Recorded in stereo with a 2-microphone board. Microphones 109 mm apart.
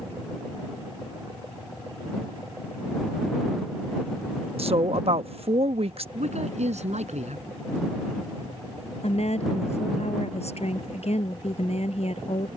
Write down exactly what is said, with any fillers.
So about four weeks. Wicca is likely. Ahmed, in the full power of his strength, again would be the man he had hoped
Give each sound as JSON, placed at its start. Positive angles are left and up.
{"t": 4.6, "sound": "a woman speaking", "side_deg": -60}
{"t": 6.2, "sound": "a man speaking", "side_deg": -75}
{"t": 9.0, "sound": "a woman speaking", "side_deg": 65}